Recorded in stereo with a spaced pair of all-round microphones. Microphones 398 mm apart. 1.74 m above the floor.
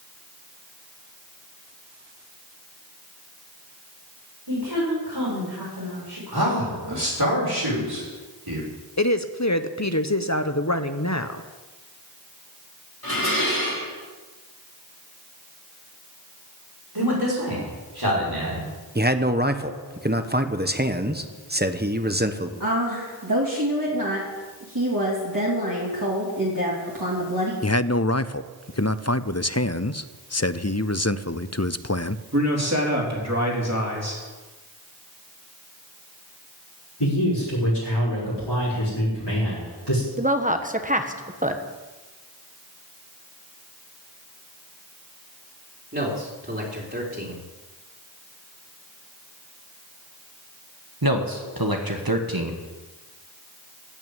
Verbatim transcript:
You cannot come in half an hour shoes. Ah, the star shoes. You. It is clear that Peters is out of the running now. They went this way, shouted Ned. He had no rifle. He could not fight with his hands, said he, resentfully. Ah, though she knew it not, he was then lying cold in death upon the bloody... He had no rifle. He could not fight with his hands, said he, resentfully, to his plan. Bruno sat up and dried his eyes. The use to which Alric applied his new command. This... The Mohawks are past the foot. Notes to Lecture thirteen. Notes to Lecture thirteen.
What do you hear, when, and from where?
4.5 s a woman speaking: 75° right (ahead or behind), 5.5 m
6.3 s a man speaking: 70° right (ahead or behind), 6 m
9.0 s a woman speaking: 45° left (ahead or behind), 0.7 m
13.0 s dishes clattering: 60° left (ahead or behind), 4 m
16.9 s a man speaking: 70° right (ahead or behind), 5 m
18.9 s a man speaking: 25° right (ahead or behind), 1.0 m
22.6 s a woman speaking: 55° right (ahead or behind), 2.5 m
27.6 s a man speaking: 40° left (ahead or behind), 0.5 m
32.3 s a man speaking: 40° right (ahead or behind), 3 m
37.0 s a man speaking: 85° left, 5 m
40.2 s a woman speaking: 20° right (ahead or behind), 1.2 m
45.9 s a man speaking: 30° right (ahead or behind), 3 m
51.0 s a man speaking: 60° right (ahead or behind), 1.4 m